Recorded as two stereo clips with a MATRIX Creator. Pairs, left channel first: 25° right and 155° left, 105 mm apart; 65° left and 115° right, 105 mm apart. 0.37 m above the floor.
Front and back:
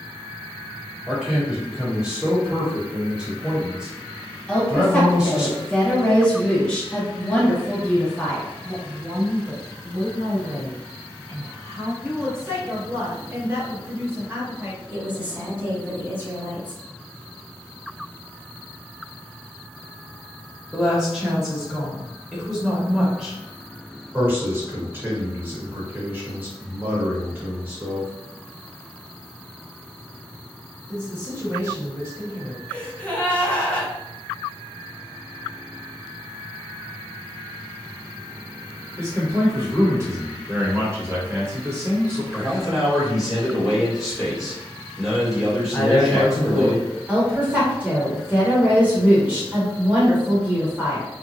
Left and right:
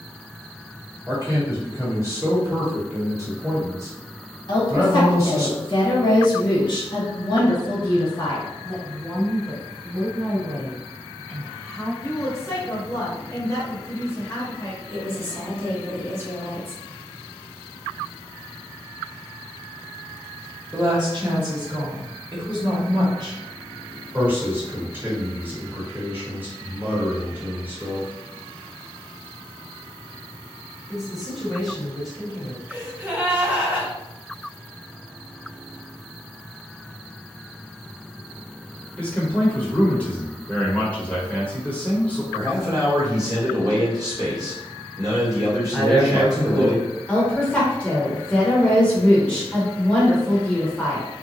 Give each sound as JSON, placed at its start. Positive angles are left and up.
{"t": 1.1, "sound": "a man speaking", "azimuth_deg": -130, "distance_m": 1.6}
{"t": 4.5, "sound": "a woman speaking", "azimuth_deg": 55, "distance_m": 1.1}
{"t": 8.6, "sound": "a woman speaking", "azimuth_deg": 150, "distance_m": 1.8}
{"t": 12.0, "sound": "a woman speaking", "azimuth_deg": 110, "distance_m": 1.0}
{"t": 14.9, "sound": "a woman speaking", "azimuth_deg": -75, "distance_m": 1.5}
{"t": 20.7, "sound": "a woman speaking", "azimuth_deg": -120, "distance_m": 1.0}
{"t": 24.1, "sound": "a man speaking", "azimuth_deg": -160, "distance_m": 1.2}
{"t": 30.9, "sound": "a man speaking", "azimuth_deg": 165, "distance_m": 1.4}
{"t": 32.7, "sound": "a gasp", "azimuth_deg": -70, "distance_m": 0.7}
{"t": 39.0, "sound": "a man speaking", "azimuth_deg": 130, "distance_m": 1.1}
{"t": 42.3, "sound": "a man speaking", "azimuth_deg": -115, "distance_m": 1.3}
{"t": 45.7, "sound": "a man speaking", "azimuth_deg": -15, "distance_m": 0.8}
{"t": 47.1, "sound": "a woman speaking", "azimuth_deg": 120, "distance_m": 0.8}